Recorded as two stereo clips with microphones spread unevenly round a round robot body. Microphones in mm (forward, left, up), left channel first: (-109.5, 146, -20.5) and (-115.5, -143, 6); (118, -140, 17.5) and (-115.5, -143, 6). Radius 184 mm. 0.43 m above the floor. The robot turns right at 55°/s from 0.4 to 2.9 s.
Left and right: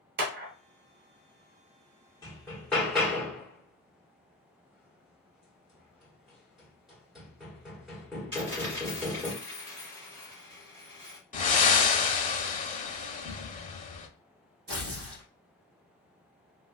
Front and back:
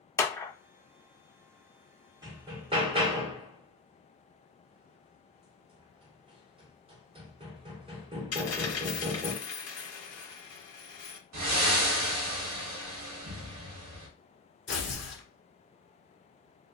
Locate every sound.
0.2 s a clap: 70° right, 0.6 m; by 0.5 s 65° right, 0.6 m
2.2 s hammering: 135° left, 1.1 m; by 9.3 s 170° left, 1.1 m
8.3 s a dropped coin: 15° right, 1.4 m
11.3 s breathing: 155° left, 0.7 m
14.7 s tearing paper: 35° right, 1.9 m